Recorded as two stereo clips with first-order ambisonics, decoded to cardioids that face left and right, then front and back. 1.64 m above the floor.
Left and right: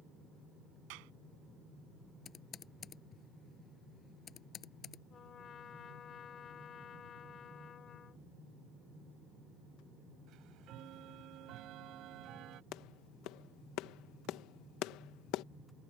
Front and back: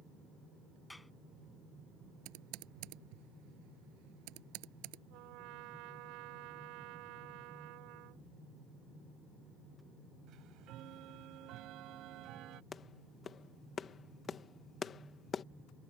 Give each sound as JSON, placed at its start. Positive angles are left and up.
{"t": 0.9, "sound": "a clap", "azimuth_deg": -85}
{"t": 2.2, "sound": "typing on a keyboard", "azimuth_deg": 155}
{"t": 5.1, "sound": "a trumpet", "azimuth_deg": 155}
{"t": 10.3, "sound": "ticking", "azimuth_deg": -135}
{"t": 12.7, "sound": "a clap", "azimuth_deg": 65}